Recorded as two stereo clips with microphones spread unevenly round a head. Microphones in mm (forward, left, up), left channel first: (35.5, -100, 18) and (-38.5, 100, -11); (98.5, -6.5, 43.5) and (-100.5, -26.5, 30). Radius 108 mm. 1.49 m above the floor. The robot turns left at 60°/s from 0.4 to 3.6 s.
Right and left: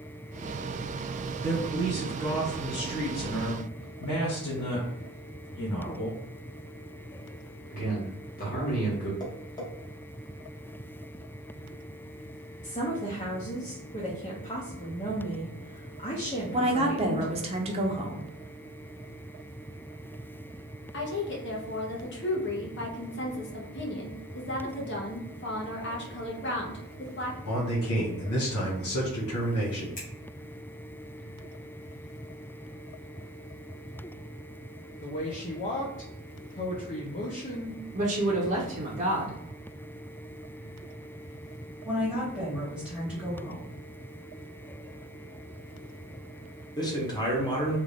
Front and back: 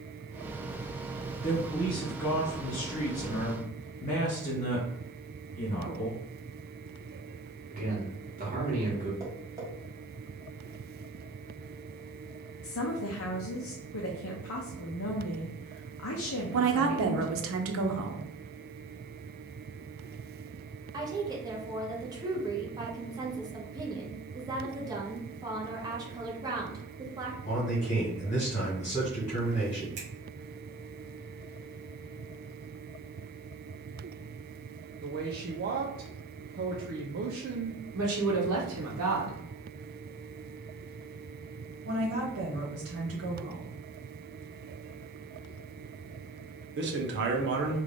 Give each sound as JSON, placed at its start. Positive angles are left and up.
{"t": 1.4, "sound": "a man speaking", "azimuth_deg": 60, "distance_m": 1.4}
{"t": 7.7, "sound": "a man speaking", "azimuth_deg": -120, "distance_m": 1.8}
{"t": 9.2, "sound": "tapping", "azimuth_deg": -105, "distance_m": 1.0}
{"t": 12.6, "sound": "a woman speaking", "azimuth_deg": 0, "distance_m": 0.6}
{"t": 16.5, "sound": "a woman speaking", "azimuth_deg": 175, "distance_m": 0.8}
{"t": 20.9, "sound": "a woman speaking", "azimuth_deg": -100, "distance_m": 1.0}
{"t": 27.4, "sound": "a man speaking", "azimuth_deg": -60, "distance_m": 1.5}
{"t": 30.0, "sound": "a finger snap", "azimuth_deg": -120, "distance_m": 1.0}
{"t": 35.0, "sound": "a woman speaking", "azimuth_deg": -130, "distance_m": 0.6}
{"t": 37.9, "sound": "a woman speaking", "azimuth_deg": 170, "distance_m": 0.8}
{"t": 41.9, "sound": "a woman speaking", "azimuth_deg": -150, "distance_m": 1.3}
{"t": 46.8, "sound": "a man speaking", "azimuth_deg": -145, "distance_m": 1.0}